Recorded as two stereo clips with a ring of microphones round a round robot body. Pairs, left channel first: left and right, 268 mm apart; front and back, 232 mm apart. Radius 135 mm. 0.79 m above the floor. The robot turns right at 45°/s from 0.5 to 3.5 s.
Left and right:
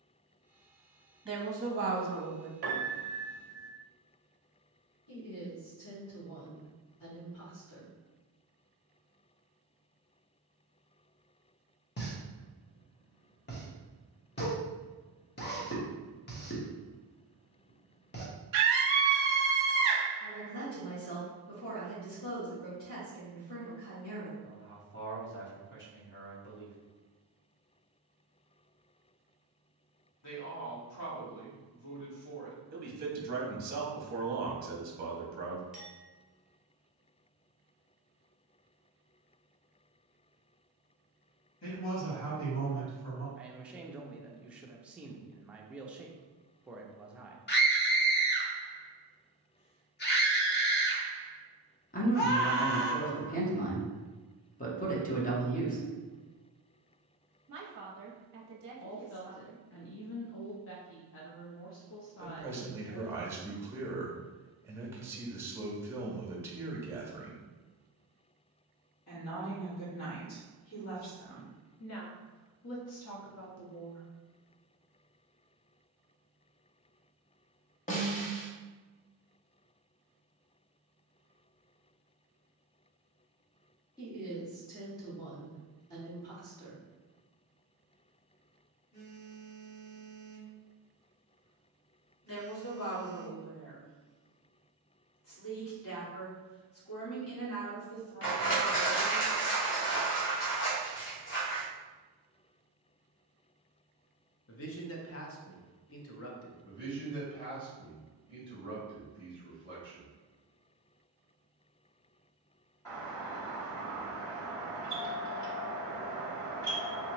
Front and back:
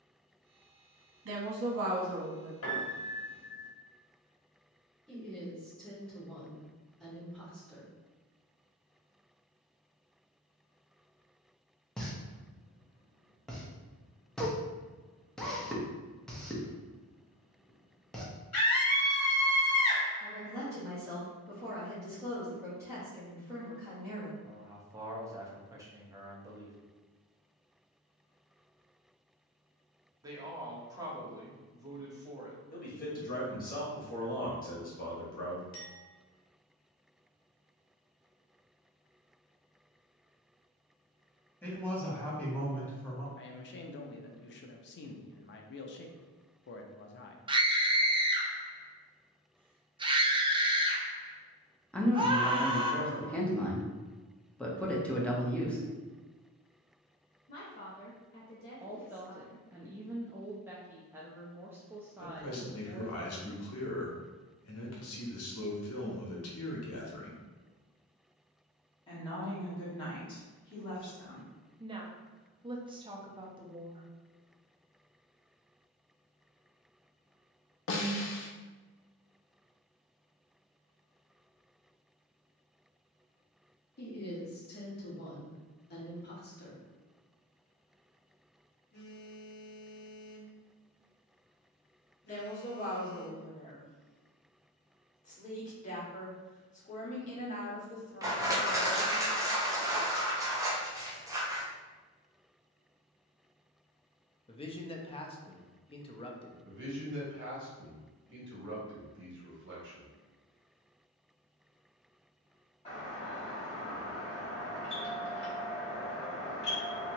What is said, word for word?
There was no Bowser moment. It is ten to one, an imposter. I recollected myself before I had disclosed the grotesque and infernal chimera. Oh, how far was I from questioning her own belief? They all, probably, voted for it. He'll be fit to drive himself before long, said his father proudly. It was a happy moment for Mo. I am ashamed only that you should have seen me in my real shape, for it was I. I'm not even the one that chose the pantomime, but put it to a double use. My father, at the death All of his felt son, it, and even old Becky had a remorseful sigh. But presently her eyes grew clearer, and I could see the slow film of a tear gathering. And nodding a good night, he left them. Now, let's talk about the war. He is ten to one, an imposter. There was no Bowser over there. Sleek, dapper, squirming in and out of the throng of A vision that passed me, interrupted. A vision that passed me, interrupted these reflections.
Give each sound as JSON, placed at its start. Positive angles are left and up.
{"t": 1.2, "sound": "a woman speaking", "azimuth_deg": -160, "distance_m": 0.8}
{"t": 2.6, "sound": "a piano", "azimuth_deg": -35, "distance_m": 1.1}
{"t": 5.1, "sound": "a woman speaking", "azimuth_deg": 85, "distance_m": 1.7}
{"t": 12.0, "sound": "a pop", "azimuth_deg": 85, "distance_m": 0.9}
{"t": 18.5, "sound": "a scream", "azimuth_deg": -70, "distance_m": 0.7}
{"t": 20.2, "sound": "a woman speaking", "azimuth_deg": 105, "distance_m": 1.4}
{"t": 24.4, "sound": "a man speaking", "azimuth_deg": 110, "distance_m": 1.0}
{"t": 30.2, "sound": "a man speaking", "azimuth_deg": 105, "distance_m": 1.3}
{"t": 32.7, "sound": "a man speaking", "azimuth_deg": -45, "distance_m": 0.9}
{"t": 35.7, "sound": "a clink", "azimuth_deg": 0, "distance_m": 1.0}
{"t": 41.6, "sound": "a man speaking", "azimuth_deg": 80, "distance_m": 1.7}
{"t": 43.4, "sound": "a man speaking", "azimuth_deg": -5, "distance_m": 0.5}
{"t": 47.5, "sound": "a scream", "azimuth_deg": 120, "distance_m": 0.8}
{"t": 51.9, "sound": "a man speaking", "azimuth_deg": 80, "distance_m": 0.8}
{"t": 57.5, "sound": "a woman speaking", "azimuth_deg": -45, "distance_m": 0.8}
{"t": 58.8, "sound": "a woman speaking", "azimuth_deg": 100, "distance_m": 0.6}
{"t": 62.2, "sound": "a man speaking", "azimuth_deg": -10, "distance_m": 1.0}
{"t": 69.1, "sound": "a woman speaking", "azimuth_deg": 70, "distance_m": 1.8}
{"t": 71.8, "sound": "a woman speaking", "azimuth_deg": 110, "distance_m": 0.7}
{"t": 77.9, "sound": "a snare drum", "azimuth_deg": 30, "distance_m": 0.7}
{"t": 84.0, "sound": "a woman speaking", "azimuth_deg": 20, "distance_m": 1.0}
{"t": 88.9, "sound": "a phone buzzing", "azimuth_deg": 30, "distance_m": 1.3}
{"t": 92.3, "sound": "a woman speaking", "azimuth_deg": 55, "distance_m": 1.7}
{"t": 98.2, "sound": "crushing", "azimuth_deg": 110, "distance_m": 1.0}
{"t": 104.5, "sound": "a man speaking", "azimuth_deg": 65, "distance_m": 0.7}
{"t": 106.7, "sound": "a man speaking", "azimuth_deg": 160, "distance_m": 1.6}
{"t": 112.8, "sound": "a doorbell", "azimuth_deg": 25, "distance_m": 1.7}